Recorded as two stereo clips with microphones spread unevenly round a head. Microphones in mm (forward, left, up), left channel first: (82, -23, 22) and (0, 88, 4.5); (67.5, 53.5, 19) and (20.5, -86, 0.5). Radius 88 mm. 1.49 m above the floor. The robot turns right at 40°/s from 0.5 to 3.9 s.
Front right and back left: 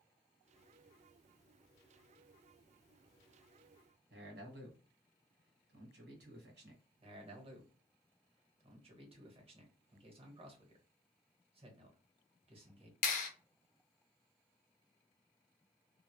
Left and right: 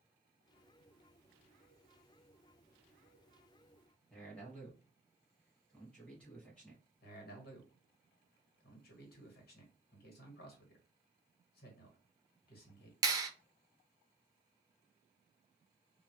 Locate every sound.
4.1 s a man speaking: 155° left, 1.2 m
7.0 s a man speaking: 75° left, 1.1 m
13.0 s a clap: 40° right, 0.6 m